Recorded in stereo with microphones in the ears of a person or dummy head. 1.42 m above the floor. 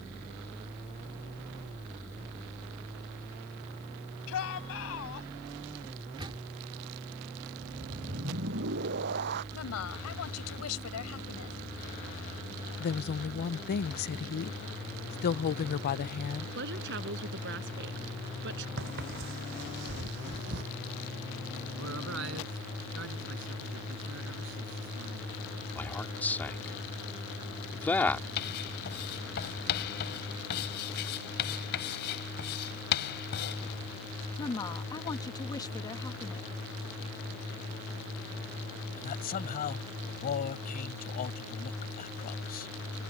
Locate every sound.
4.3 s a shout: 75° left (ahead or behind); by 5.3 s 70° left (ahead or behind)
6.2 s a door slam: 35° right (ahead or behind)
7.6 s a whoosh: 55° right (ahead or behind)
9.5 s a woman speaking: 80° left
12.8 s a woman speaking: 45° left (ahead or behind)
16.6 s a woman speaking: 70° right (ahead or behind)
18.8 s footsteps: 65° right (ahead or behind); by 20.6 s 55° right (ahead or behind)
21.8 s a man speaking: 75° right (ahead or behind)
25.8 s a man speaking: 10° left (ahead or behind)
28.4 s writing: 50° left (ahead or behind)
34.4 s a woman speaking: 20° left (ahead or behind)
39.0 s a man speaking: 40° left (ahead or behind)